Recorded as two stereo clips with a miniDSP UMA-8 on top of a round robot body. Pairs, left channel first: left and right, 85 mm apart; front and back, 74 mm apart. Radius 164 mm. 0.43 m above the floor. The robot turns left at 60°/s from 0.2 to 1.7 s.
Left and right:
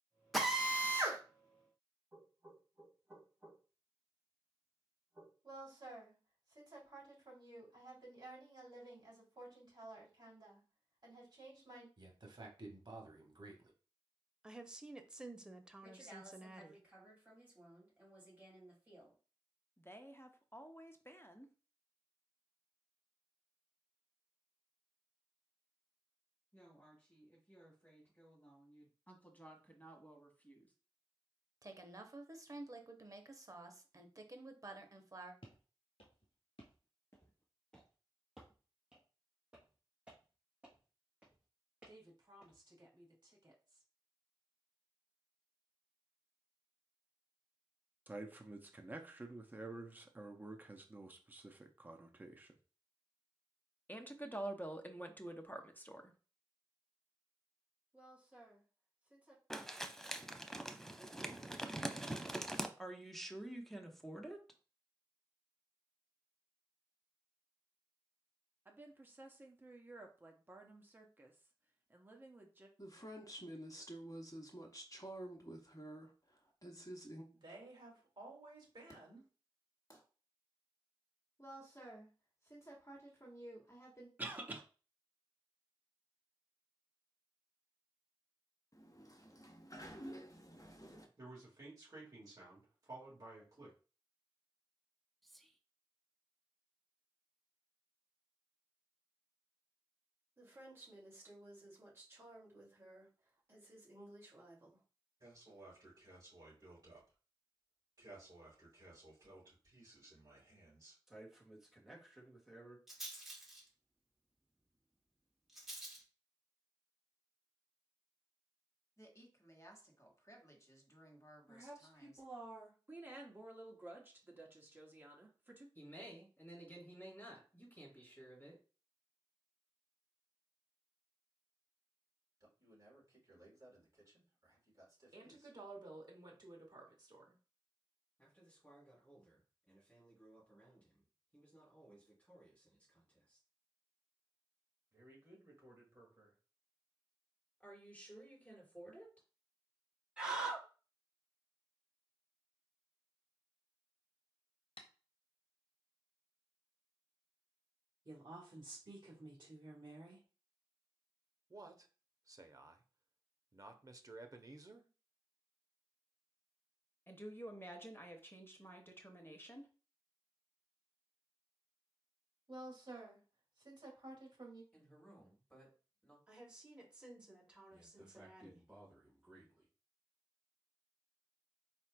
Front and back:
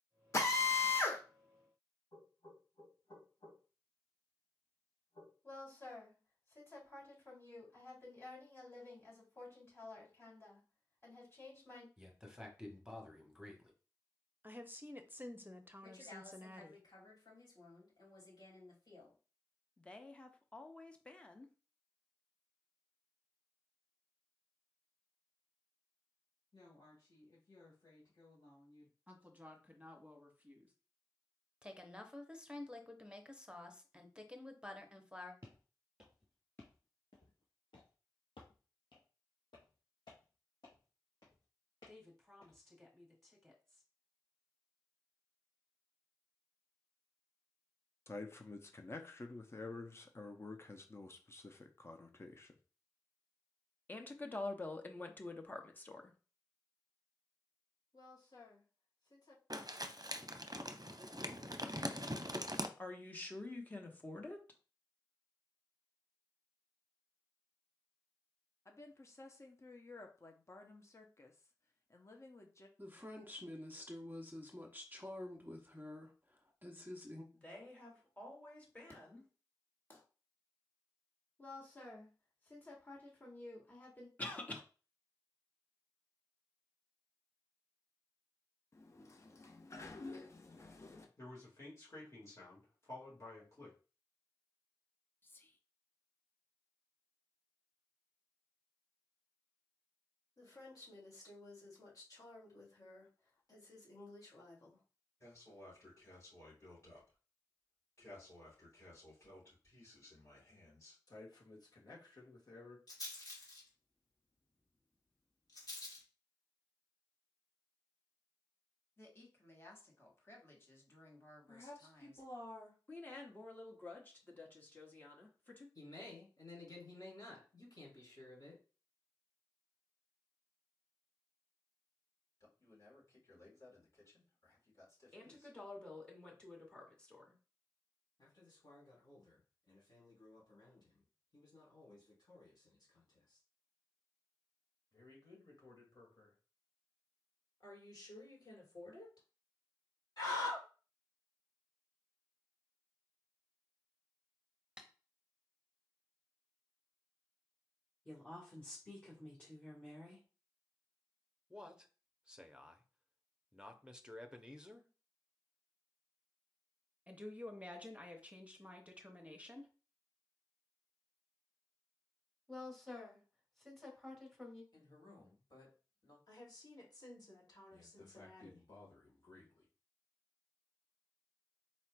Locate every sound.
0.3 s a drill: straight ahead, 1.3 m; by 1.2 s 50° right, 1.3 m
2.1 s knocking: 20° right, 2.5 m
5.4 s a woman speaking: 55° right, 3.5 m
12.0 s a man speaking: 100° right, 1.6 m
14.4 s a woman speaking: 160° right, 0.9 m
15.8 s a woman speaking: 20° right, 3.5 m
19.8 s a woman speaking: 60° left, 0.9 m
26.5 s a woman speaking: 25° left, 2 m
29.1 s a woman speaking: 140° left, 1.3 m
31.6 s a woman speaking: 110° right, 1.1 m
35.4 s footsteps: 120° left, 0.9 m; by 42.6 s 20° right, 3.5 m
41.9 s a woman speaking: 90° right, 2 m
48.1 s a man speaking: 30° right, 0.8 m
53.9 s a woman speaking: 40° left, 0.9 m
57.9 s a woman speaking: 15° right, 2.5 m
59.5 s crumpling: 175° left, 0.7 m
62.8 s a woman speaking: 5° left, 1.1 m
68.7 s a woman speaking: 30° right, 1.0 m
72.8 s a woman speaking: 125° left, 1.1 m
77.3 s a woman speaking: 70° right, 3 m
78.9 s an explosion: 50° left, 1.6 m
81.4 s a woman speaking: 50° left, 1.4 m
84.2 s a cough: 45° right, 1.2 m
88.7 s a sliding door: 45° left, 0.7 m
91.2 s a man speaking: 45° right, 2 m
95.2 s whispering: 5° left, 0.8 m
100.4 s a woman speaking: 30° right, 2.5 m
105.2 s a man speaking: 45° right, 4 m
111.1 s a man speaking: 5° right, 1.8 m
112.9 s a rattle: 5° right, 2.5 m
119.0 s a woman speaking: 45° left, 1.6 m
121.5 s a woman speaking: 15° right, 3 m
122.9 s a woman speaking: 45° right, 1.6 m
125.8 s a man speaking: 20° left, 2.5 m
132.4 s a man speaking: 40° right, 4 m
135.1 s a woman speaking: 75° right, 2 m
138.2 s a man speaking: 20° left, 3 m
144.9 s a man speaking: 30° right, 2.5 m
147.6 s a woman speaking: 15° left, 3.5 m
150.2 s a scream: 15° right, 3 m
154.8 s tapping: 100° left, 0.6 m
158.1 s a woman speaking: 70° right, 1.9 m
161.5 s a man speaking: 105° right, 1.0 m
167.1 s a woman speaking: 125° left, 1.0 m
172.5 s a woman speaking: 90° right, 2 m
174.7 s a man speaking: 10° left, 3 m
176.3 s a woman speaking: 15° right, 3 m
177.7 s a man speaking: 15° right, 2.0 m